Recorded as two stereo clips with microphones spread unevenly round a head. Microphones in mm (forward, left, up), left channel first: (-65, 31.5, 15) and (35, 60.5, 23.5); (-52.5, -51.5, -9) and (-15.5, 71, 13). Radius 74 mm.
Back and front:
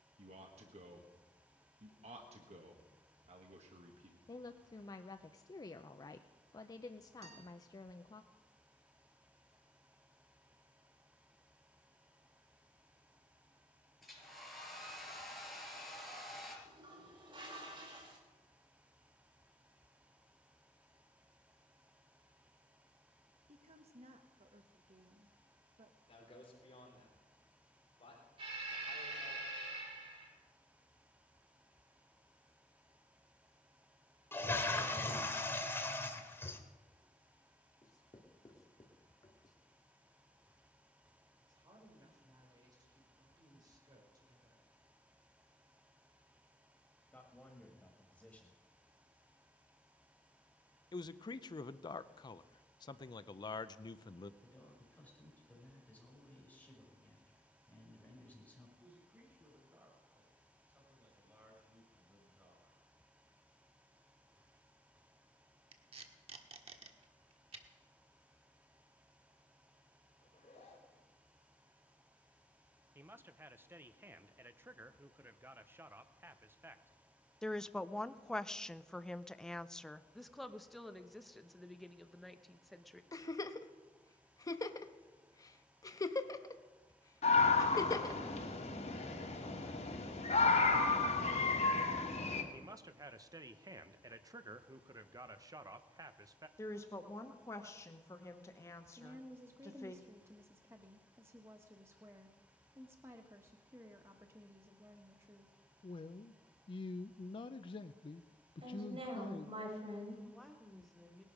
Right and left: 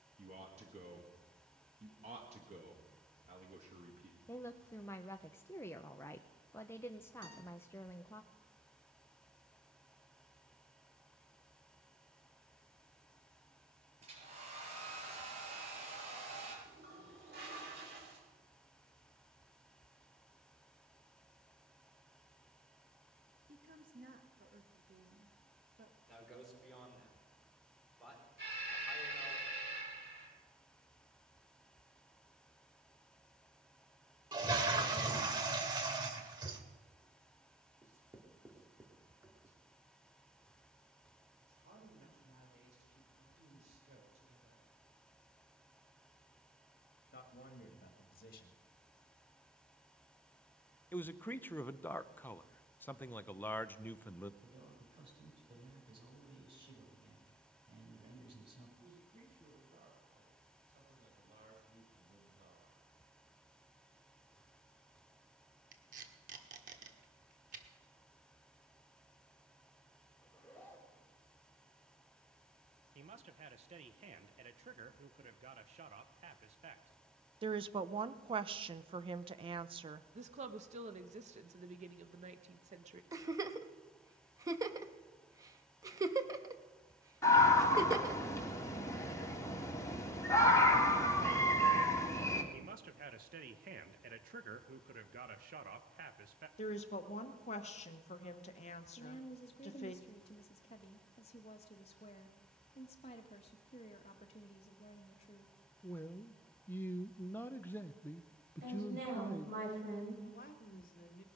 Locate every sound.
0.2 s a man speaking: 20° left, 1.7 m
4.3 s a woman speaking: 155° right, 0.6 m
7.2 s a guitar: 30° left, 4 m
14.0 s a hair dryer: 105° left, 6 m
16.6 s a toilet flushing: 55° left, 3.5 m
23.5 s a woman speaking: 35° left, 1.4 m
26.1 s a man speaking: 165° left, 4.5 m
28.4 s an alarm: 45° left, 5 m
34.3 s a toilet flushing: 125° left, 1.9 m
37.8 s writing: 145° left, 2.5 m
41.4 s a woman speaking: 65° left, 5.5 m
47.1 s a man speaking: 85° right, 1.4 m
50.9 s a man speaking: 165° right, 0.6 m
54.4 s a man speaking: 120° left, 5.5 m
58.8 s a man speaking: 90° left, 5 m
65.7 s tape being pulled: 40° left, 1.4 m
70.2 s a zipper: 175° left, 4.5 m
73.0 s a man speaking: 80° left, 0.9 m
77.4 s a woman speaking: 120° left, 0.6 m
80.2 s a woman speaking: 110° left, 0.9 m
83.1 s a giggle: 140° left, 0.9 m
87.2 s a scream: 175° right, 3 m
92.5 s a man speaking: 70° left, 1.0 m
96.6 s a woman speaking: 105° right, 1.1 m
99.0 s a woman speaking: 60° right, 1.2 m
105.8 s a man speaking: 170° right, 0.5 m
108.6 s a woman speaking: 45° left, 6.5 m
110.2 s a woman speaking: 75° right, 1.2 m